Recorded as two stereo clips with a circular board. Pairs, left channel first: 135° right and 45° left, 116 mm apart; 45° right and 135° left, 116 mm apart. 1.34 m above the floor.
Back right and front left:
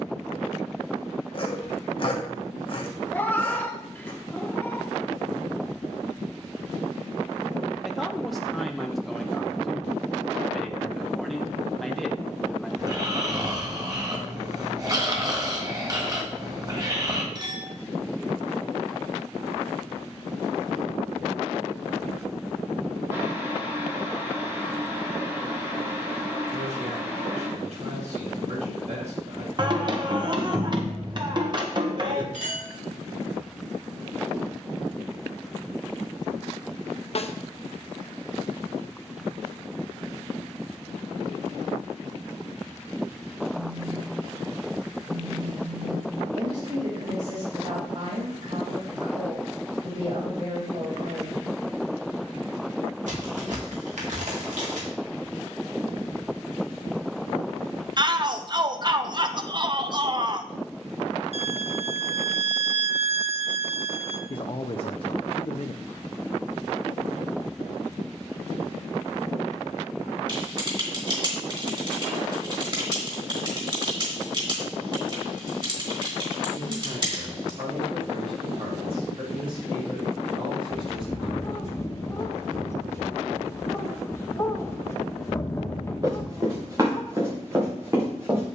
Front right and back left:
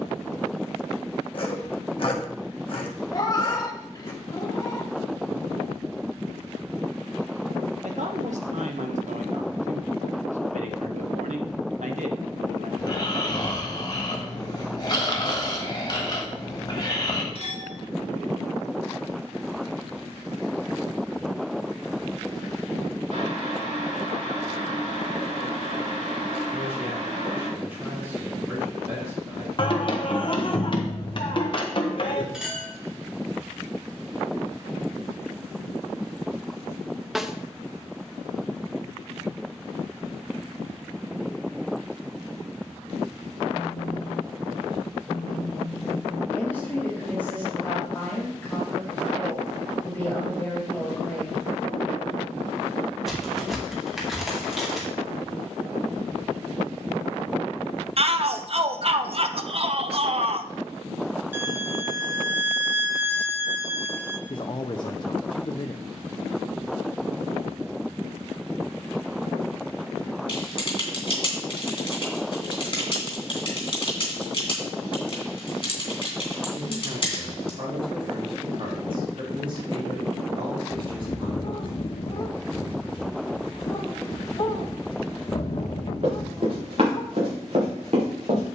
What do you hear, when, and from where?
1.3 s sawing: 90° right, 1.2 m
3.1 s a cat meowing: 70° right, 1.0 m
7.8 s a man speaking: 135° left, 1.3 m
12.8 s snoring: 5° right, 1.7 m
17.4 s a clink: 100° left, 2.5 m
23.1 s boiling: 115° left, 5.5 m
26.5 s a man speaking: 65° left, 5.5 m
29.6 s singing: 5° right, 1.2 m
32.3 s a clink: 50° left, 3 m
37.1 s a snare drum: 140° right, 0.6 m
43.5 s a phone buzzing: 45° left, 2.5 m
46.2 s a woman speaking: 25° left, 3 m
53.1 s a crack: 45° left, 2.5 m
58.0 s a shout: 100° left, 0.8 m
61.3 s a violin: 60° left, 0.8 m
64.3 s a man speaking: 95° right, 0.6 m
70.3 s typing on a keyboard: straight ahead, 3 m
76.5 s a man speaking: 90° left, 4 m
80.7 s a bird: 75° right, 1.1 m
86.0 s running footsteps: 100° left, 5.5 m; by 88.5 s 115° left, 4 m